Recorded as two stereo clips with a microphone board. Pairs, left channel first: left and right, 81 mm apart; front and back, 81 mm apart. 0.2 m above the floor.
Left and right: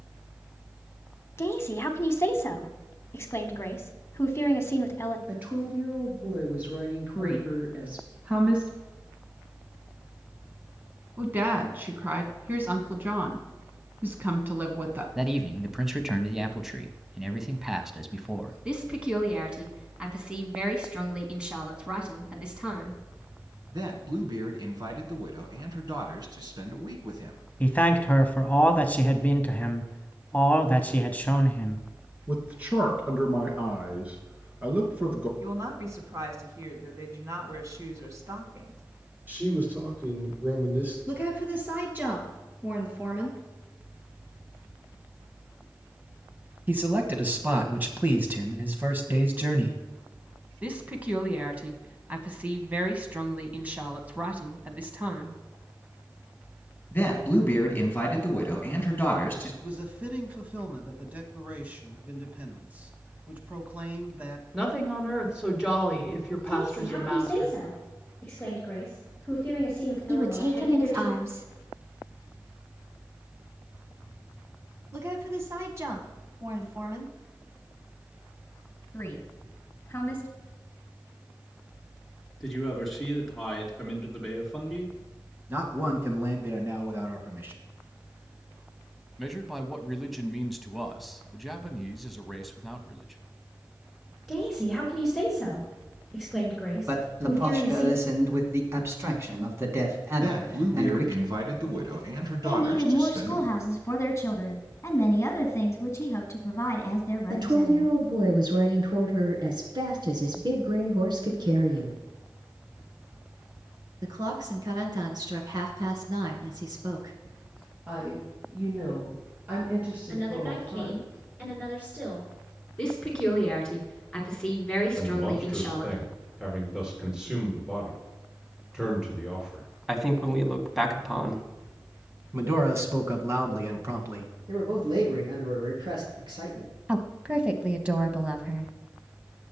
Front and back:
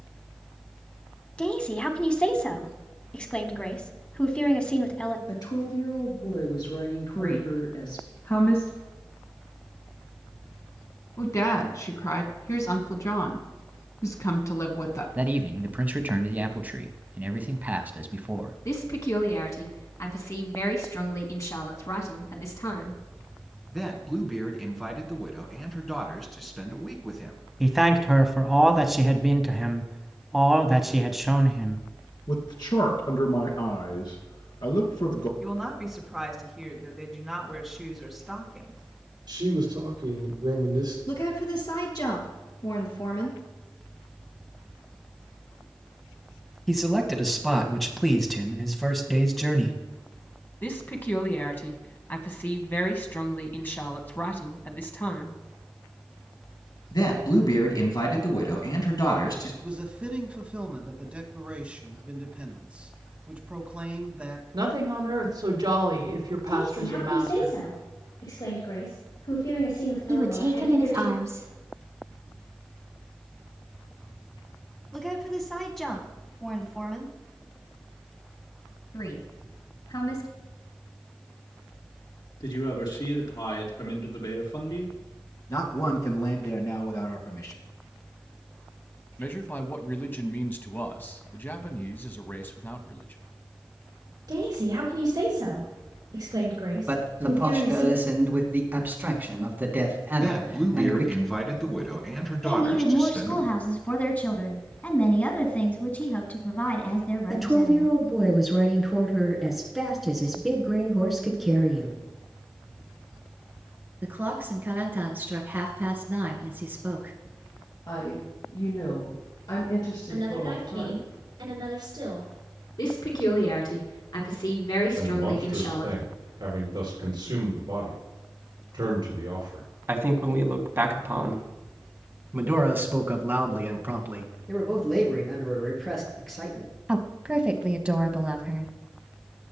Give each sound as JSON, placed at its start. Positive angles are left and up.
{"t": 1.4, "sound": "a woman speaking", "azimuth_deg": 65, "distance_m": 1.2}
{"t": 5.3, "sound": "a woman speaking", "azimuth_deg": -20, "distance_m": 3.5}
{"t": 7.2, "sound": "a woman speaking", "azimuth_deg": -35, "distance_m": 1.6}
{"t": 11.2, "sound": "a woman speaking", "azimuth_deg": -35, "distance_m": 1.5}
{"t": 15.2, "sound": "a man speaking", "azimuth_deg": -165, "distance_m": 1.0}
{"t": 18.6, "sound": "a woman speaking", "azimuth_deg": -20, "distance_m": 2.0}
{"t": 23.7, "sound": "a man speaking", "azimuth_deg": -90, "distance_m": 2.0}
{"t": 27.6, "sound": "a man speaking", "azimuth_deg": 100, "distance_m": 1.0}
{"t": 32.3, "sound": "a man speaking", "azimuth_deg": -20, "distance_m": 2.5}
{"t": 35.4, "sound": "a woman speaking", "azimuth_deg": -90, "distance_m": 2.0}
{"t": 39.3, "sound": "a man speaking", "azimuth_deg": -155, "distance_m": 5.5}
{"t": 41.1, "sound": "a woman speaking", "azimuth_deg": -25, "distance_m": 3.0}
{"t": 46.7, "sound": "a man speaking", "azimuth_deg": -85, "distance_m": 1.5}
{"t": 50.6, "sound": "a woman speaking", "azimuth_deg": -40, "distance_m": 1.4}
{"t": 56.9, "sound": "a man speaking", "azimuth_deg": 20, "distance_m": 3.0}
{"t": 59.6, "sound": "a man speaking", "azimuth_deg": -130, "distance_m": 1.6}
{"t": 64.5, "sound": "a woman speaking", "azimuth_deg": -170, "distance_m": 3.5}
{"t": 66.5, "sound": "a woman speaking", "azimuth_deg": 10, "distance_m": 4.0}
{"t": 70.1, "sound": "a woman speaking", "azimuth_deg": -140, "distance_m": 2.5}
{"t": 74.9, "sound": "a woman speaking", "azimuth_deg": -85, "distance_m": 1.5}
{"t": 78.9, "sound": "a woman speaking", "azimuth_deg": 25, "distance_m": 3.0}
{"t": 82.4, "sound": "a man speaking", "azimuth_deg": 5, "distance_m": 3.0}
{"t": 85.5, "sound": "a man speaking", "azimuth_deg": -35, "distance_m": 2.5}
{"t": 89.2, "sound": "a man speaking", "azimuth_deg": 0, "distance_m": 1.0}
{"t": 94.3, "sound": "a woman speaking", "azimuth_deg": 180, "distance_m": 2.5}
{"t": 96.9, "sound": "a man speaking", "azimuth_deg": -125, "distance_m": 2.0}
{"t": 100.2, "sound": "a man speaking", "azimuth_deg": -85, "distance_m": 2.5}
{"t": 102.4, "sound": "a woman speaking", "azimuth_deg": 50, "distance_m": 2.0}
{"t": 107.3, "sound": "a woman speaking", "azimuth_deg": -90, "distance_m": 2.0}
{"t": 114.0, "sound": "a woman speaking", "azimuth_deg": -120, "distance_m": 2.5}
{"t": 117.9, "sound": "a woman speaking", "azimuth_deg": -25, "distance_m": 4.0}
{"t": 120.1, "sound": "a woman speaking", "azimuth_deg": -160, "distance_m": 5.5}
{"t": 122.8, "sound": "a woman speaking", "azimuth_deg": 10, "distance_m": 2.5}
{"t": 125.0, "sound": "a man speaking", "azimuth_deg": -170, "distance_m": 3.0}
{"t": 129.9, "sound": "a man speaking", "azimuth_deg": -175, "distance_m": 1.5}
{"t": 132.3, "sound": "a man speaking", "azimuth_deg": -125, "distance_m": 1.8}
{"t": 134.5, "sound": "a man speaking", "azimuth_deg": -85, "distance_m": 3.5}
{"t": 136.9, "sound": "a woman speaking", "azimuth_deg": -135, "distance_m": 1.1}